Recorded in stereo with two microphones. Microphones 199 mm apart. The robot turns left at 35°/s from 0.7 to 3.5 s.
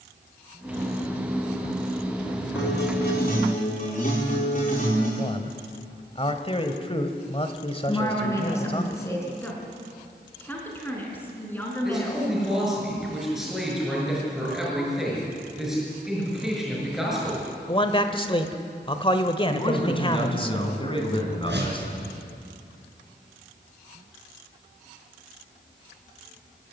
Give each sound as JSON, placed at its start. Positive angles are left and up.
{"t": 2.5, "sound": "a guitar", "azimuth_deg": 75, "distance_m": 6.0}
{"t": 5.2, "sound": "a man speaking", "side_deg": 30, "distance_m": 1.5}
{"t": 7.8, "sound": "a woman speaking", "side_deg": 15, "distance_m": 4.0}
{"t": 9.4, "sound": "a woman speaking", "side_deg": 10, "distance_m": 4.5}
{"t": 11.8, "sound": "a man speaking", "side_deg": 0, "distance_m": 6.5}
{"t": 17.7, "sound": "a man speaking", "side_deg": 30, "distance_m": 1.2}
{"t": 19.5, "sound": "a man speaking", "side_deg": 30, "distance_m": 3.5}
{"t": 21.4, "sound": "a whoosh", "side_deg": -70, "distance_m": 3.5}